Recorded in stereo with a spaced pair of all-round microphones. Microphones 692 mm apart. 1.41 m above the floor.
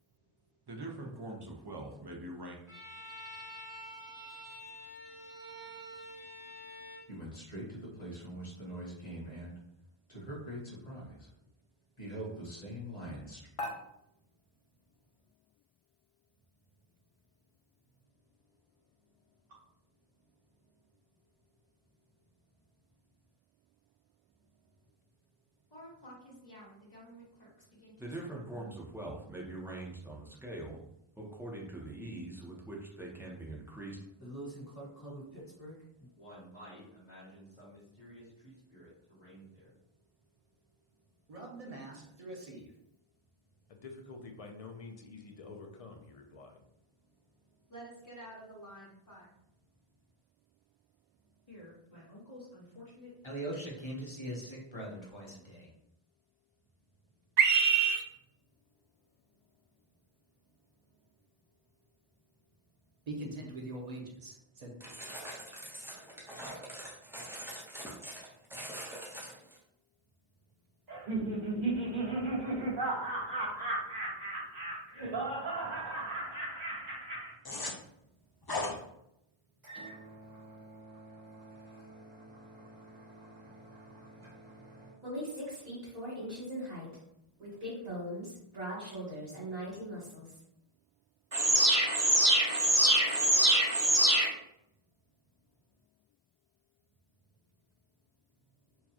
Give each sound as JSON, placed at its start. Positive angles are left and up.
{"t": 0.7, "sound": "a man speaking", "side_deg": -35, "distance_m": 0.6}
{"t": 2.7, "sound": "a violin", "side_deg": -5, "distance_m": 1.0}
{"t": 7.1, "sound": "a man speaking", "side_deg": 70, "distance_m": 1.5}
{"t": 13.6, "sound": "dishes clattering", "side_deg": 55, "distance_m": 0.6}
{"t": 19.5, "sound": "dripping", "side_deg": -65, "distance_m": 1.7}
{"t": 25.7, "sound": "a woman speaking", "side_deg": 75, "distance_m": 1.9}
{"t": 28.0, "sound": "a man speaking", "side_deg": -5, "distance_m": 0.7}
{"t": 34.2, "sound": "a man speaking", "side_deg": 70, "distance_m": 1.7}
{"t": 36.2, "sound": "a man speaking", "side_deg": 80, "distance_m": 1.6}
{"t": 41.3, "sound": "a man speaking", "side_deg": -60, "distance_m": 0.8}
{"t": 43.7, "sound": "a man speaking", "side_deg": 55, "distance_m": 0.6}
{"t": 47.7, "sound": "a woman speaking", "side_deg": 25, "distance_m": 0.9}
{"t": 51.5, "sound": "a woman speaking", "side_deg": 65, "distance_m": 1.5}
{"t": 53.2, "sound": "a man speaking", "side_deg": 45, "distance_m": 1.0}
{"t": 57.4, "sound": "a scream", "side_deg": -70, "distance_m": 0.7}
{"t": 63.1, "sound": "a man speaking", "side_deg": -65, "distance_m": 0.9}
{"t": 64.8, "sound": "keys jangling", "side_deg": -5, "distance_m": 0.8}
{"t": 70.9, "sound": "laughter", "side_deg": -80, "distance_m": 1.7}
{"t": 77.5, "sound": "a zipper", "side_deg": 35, "distance_m": 0.5}
{"t": 79.6, "sound": "a microwave", "side_deg": -80, "distance_m": 1.9}
{"t": 85.0, "sound": "a woman speaking", "side_deg": -60, "distance_m": 1.4}
{"t": 91.3, "sound": "an alarm", "side_deg": -55, "distance_m": 2.0}